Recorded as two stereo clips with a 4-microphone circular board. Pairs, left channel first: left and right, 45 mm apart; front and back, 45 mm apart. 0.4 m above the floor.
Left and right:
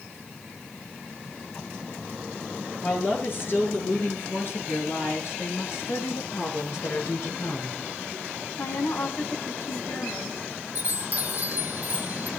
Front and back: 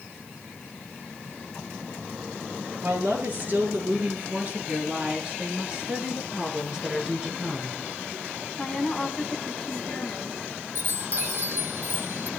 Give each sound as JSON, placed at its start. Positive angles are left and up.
{"t": 2.8, "sound": "a woman speaking", "azimuth_deg": 135, "distance_m": 7.0}
{"t": 8.6, "sound": "a woman speaking", "azimuth_deg": 80, "distance_m": 3.5}
{"t": 10.8, "sound": "a chime", "azimuth_deg": -145, "distance_m": 2.5}